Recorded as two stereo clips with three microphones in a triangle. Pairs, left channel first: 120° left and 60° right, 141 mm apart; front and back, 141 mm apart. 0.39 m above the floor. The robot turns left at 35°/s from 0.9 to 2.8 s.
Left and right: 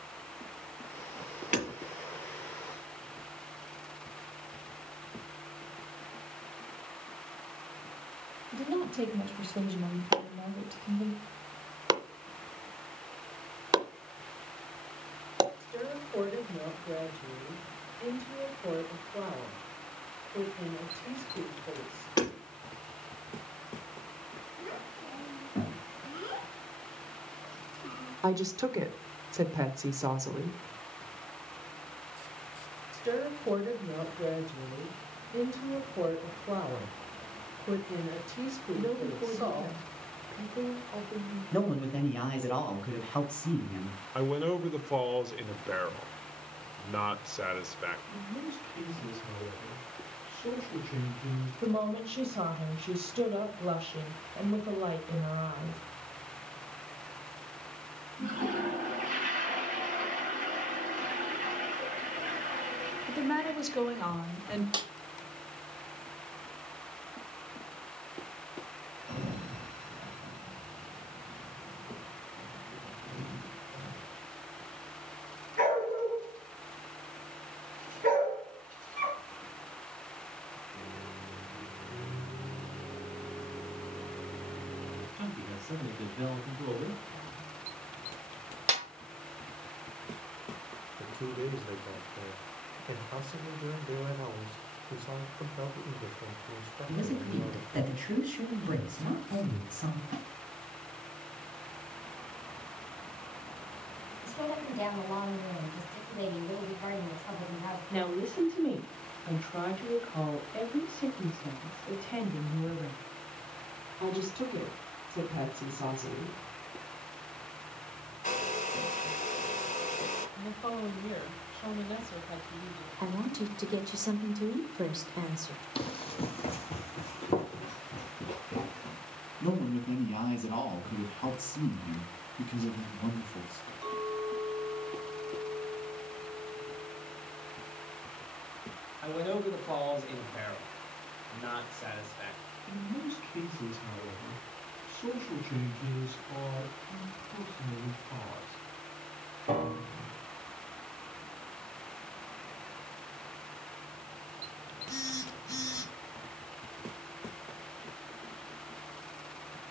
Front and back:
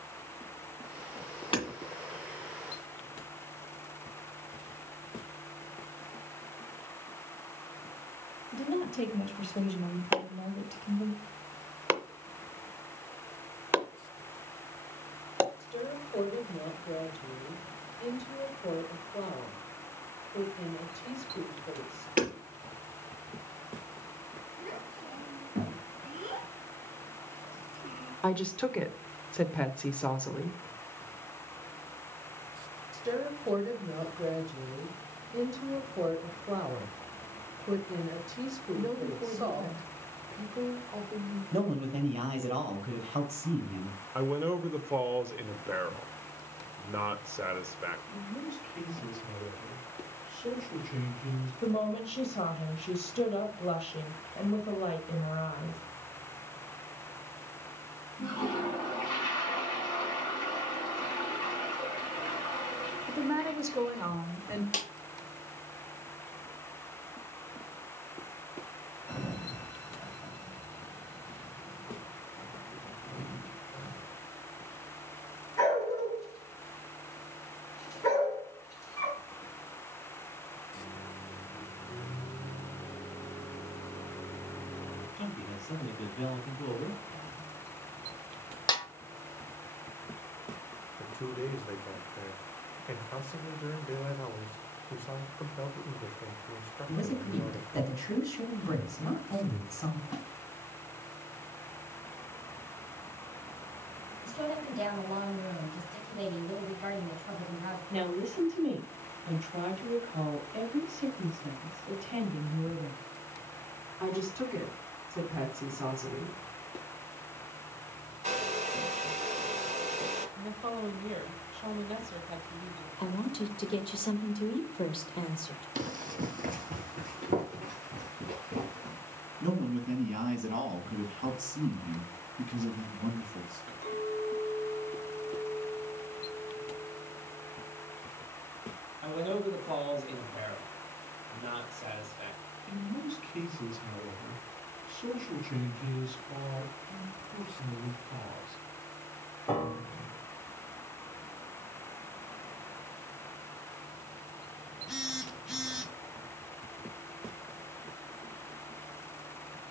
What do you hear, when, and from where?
1.5 s hammering: 50° right, 1.9 m; by 1.7 s 55° right, 1.9 m
8.5 s a woman speaking: 20° right, 1.7 m
10.1 s chopping: 110° right, 0.6 m
15.6 s a woman speaking: 10° left, 1.9 m
22.2 s hammering: straight behind, 3 m
24.6 s a child speaking: 175° right, 3.5 m
28.2 s a woman speaking: 70° right, 1.0 m
32.9 s a woman speaking: 120° right, 1.3 m
38.7 s a woman speaking: 120° right, 1.3 m
41.5 s a man speaking: 160° right, 2.5 m
44.1 s a man speaking: 140° right, 0.8 m
48.1 s a man speaking: 165° right, 3.5 m
51.6 s a woman speaking: 25° right, 1.7 m
58.2 s a toilet flushing: 65° right, 4 m
63.1 s a woman speaking: 145° right, 1.2 m
64.7 s a snare drum: 10° right, 0.8 m
69.1 s a sliding door: 75° right, 1.8 m
75.6 s a dog barking: 65° right, 3 m
80.7 s a microwave: 70° right, 3.5 m
85.2 s a man speaking: 30° right, 3 m
88.7 s a snare drum: 50° right, 1.1 m
91.0 s a man speaking: 60° right, 1.3 m
96.9 s a man speaking: 65° right, 4 m
100.1 s a splash: 60° right, 3 m
104.2 s a woman speaking: 165° right, 4 m
107.9 s a woman speaking: 160° right, 2 m
114.0 s a woman speaking: 110° right, 2.5 m
118.2 s a hair dryer: 145° left, 1.3 m
120.4 s a woman speaking: 160° left, 1.9 m
123.0 s a woman speaking: 15° right, 1.3 m
125.8 s running footsteps: 170° left, 0.9 m; by 129.0 s 165° left, 3 m
129.4 s a man speaking: 165° left, 3 m
133.8 s a clink: straight ahead, 1.9 m
139.0 s a man speaking: 160° right, 3 m
142.7 s a man speaking: 165° right, 4 m
149.5 s a piano: 70° right, 4 m
154.9 s a phone buzzing: 95° left, 1.2 m